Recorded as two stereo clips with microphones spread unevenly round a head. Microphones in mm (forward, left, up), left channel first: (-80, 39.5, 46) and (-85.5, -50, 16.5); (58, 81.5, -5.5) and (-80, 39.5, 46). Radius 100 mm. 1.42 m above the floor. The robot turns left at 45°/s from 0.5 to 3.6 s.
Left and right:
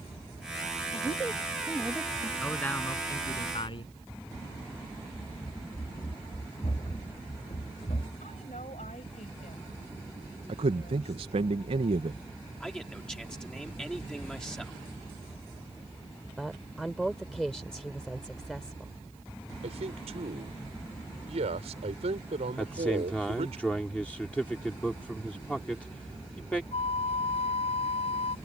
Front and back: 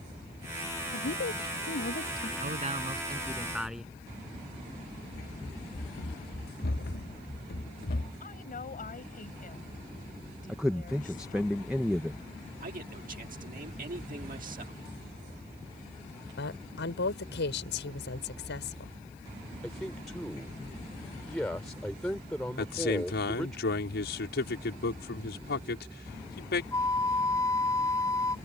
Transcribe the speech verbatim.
Slow down, most impudent body. I know I hate him. I couldn't think of spending any of it. I get no chance to name anything myself. But on both occasions, he was unsuccessful. I think, too. Yes, I think that on the At the same time, drawing his certificate book from his pocket, he begged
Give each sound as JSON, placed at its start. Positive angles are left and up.
{"t": 0.9, "sound": "a woman speaking", "azimuth_deg": 35}
{"t": 2.4, "sound": "a man speaking", "azimuth_deg": 165}
{"t": 5.1, "sound": "running footsteps", "azimuth_deg": 15}
{"t": 8.2, "sound": "a woman speaking", "azimuth_deg": 50}
{"t": 10.5, "sound": "a man speaking", "azimuth_deg": -75}
{"t": 12.6, "sound": "a man speaking", "azimuth_deg": 170}
{"t": 16.4, "sound": "a woman speaking", "azimuth_deg": 0}
{"t": 19.6, "sound": "a man speaking", "azimuth_deg": -70}
{"t": 22.6, "sound": "a man speaking", "azimuth_deg": 5}
{"t": 26.7, "sound": "a flute", "azimuth_deg": 90}